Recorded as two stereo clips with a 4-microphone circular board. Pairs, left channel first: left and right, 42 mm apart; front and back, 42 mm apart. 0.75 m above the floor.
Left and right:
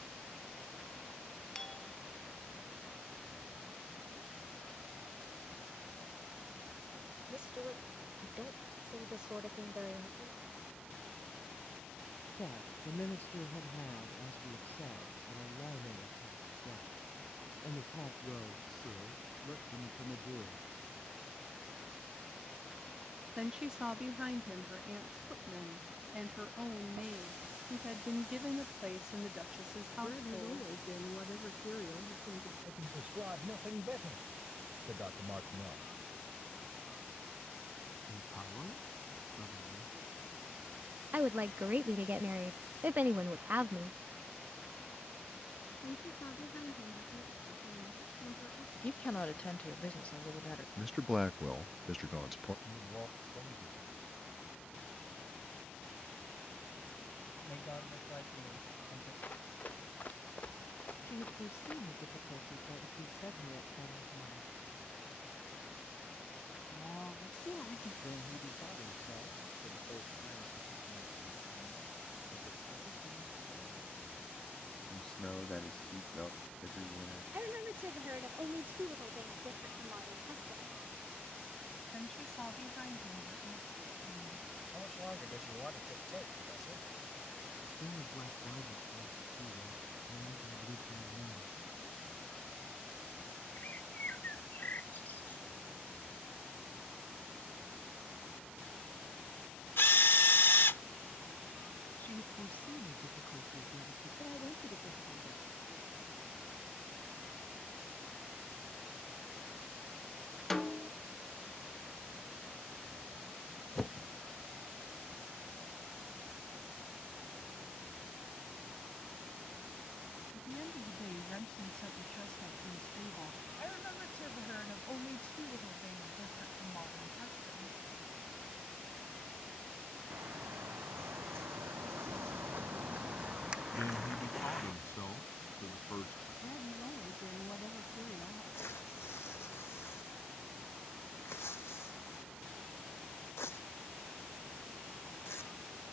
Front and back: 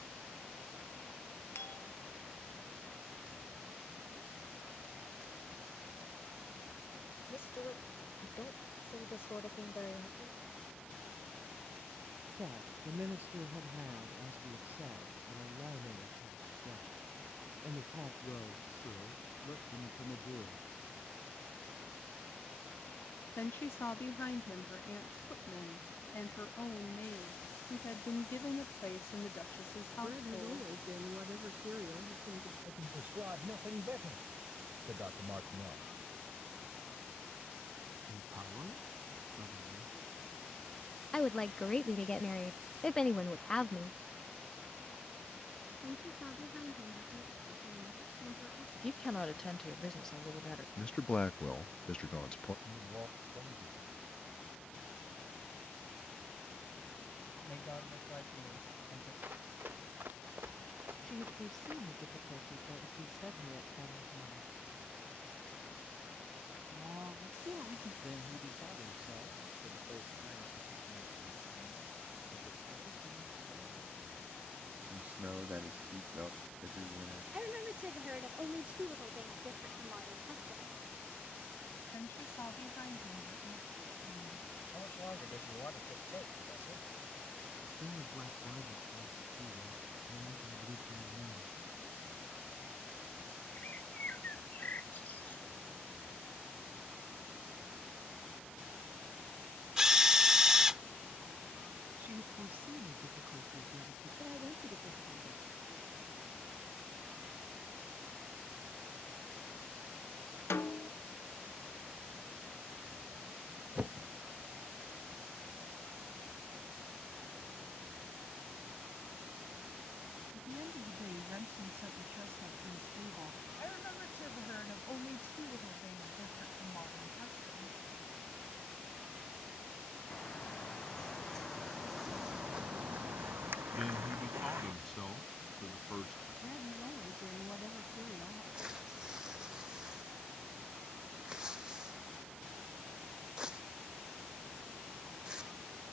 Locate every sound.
1.6 s a clink: 15° left
7.3 s a woman speaking: 25° right
12.3 s a woman speaking: 135° left
18.2 s a man speaking: 5° left
23.4 s a woman speaking: 20° right
30.0 s a woman speaking: 140° left
32.6 s a man speaking: 145° right
38.1 s a man speaking: 160° left
41.1 s a woman speaking: 70° right
45.8 s a woman speaking: 85° left
48.8 s a woman speaking: 70° left
50.8 s a man speaking: 5° right
52.6 s a man speaking: 155° left
57.5 s a man speaking: 45° left
59.2 s running footsteps: 135° left; by 61.9 s 145° left
61.0 s a woman speaking: 85° left
66.7 s a woman speaking: 155° left
68.0 s a man speaking: 105° left
74.9 s a man speaking: 155° left
77.3 s a woman speaking: 120° right
81.9 s a woman speaking: 10° left
84.7 s a man speaking: straight ahead
87.6 s a man speaking: 100° left
93.5 s a bird: 45° left
99.8 s a drill: 105° left
102.0 s a woman speaking: 135° left
104.2 s a woman speaking: 125° left
110.5 s a snare drum: 5° left
113.8 s a whoosh: 160° left
120.3 s a woman speaking: 155° left
123.6 s a woman speaking: 35° left
130.1 s footsteps: 60° right; by 134.7 s straight behind
133.7 s a man speaking: 85° left
136.4 s a woman speaking: 70° left
138.5 s tearing paper: 110° left